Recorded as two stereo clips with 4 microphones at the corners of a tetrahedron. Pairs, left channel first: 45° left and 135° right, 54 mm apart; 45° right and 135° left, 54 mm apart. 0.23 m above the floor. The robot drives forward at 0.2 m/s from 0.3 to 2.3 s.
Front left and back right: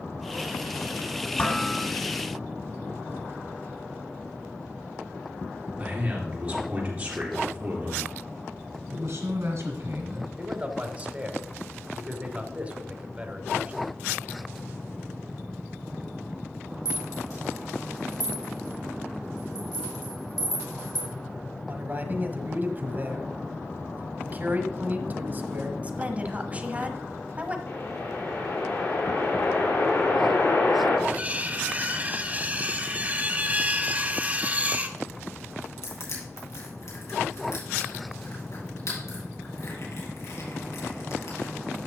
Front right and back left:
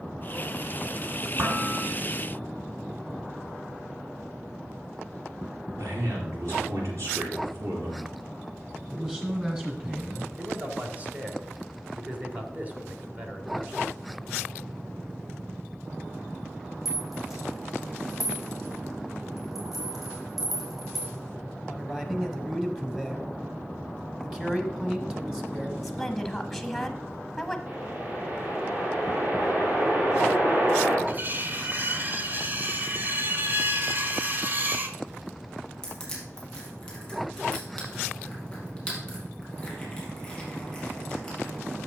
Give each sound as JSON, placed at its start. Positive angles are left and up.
{"t": 1.4, "sound": "dishes clattering", "azimuth_deg": 100, "distance_m": 1.4}
{"t": 5.8, "sound": "a man speaking", "azimuth_deg": 155, "distance_m": 3.5}
{"t": 8.9, "sound": "a man speaking", "azimuth_deg": -155, "distance_m": 2.5}
{"t": 10.4, "sound": "a man speaking", "azimuth_deg": 175, "distance_m": 1.1}
{"t": 16.9, "sound": "a rattle", "azimuth_deg": 50, "distance_m": 3.5}
{"t": 21.7, "sound": "a man speaking", "azimuth_deg": -150, "distance_m": 1.3}
{"t": 25.8, "sound": "a woman speaking", "azimuth_deg": -140, "distance_m": 1.1}
{"t": 27.7, "sound": "a whoosh", "azimuth_deg": 70, "distance_m": 3.0}
{"t": 31.1, "sound": "cutlery clinking", "azimuth_deg": 170, "distance_m": 0.8}
{"t": 35.8, "sound": "crushing", "azimuth_deg": 35, "distance_m": 5.0}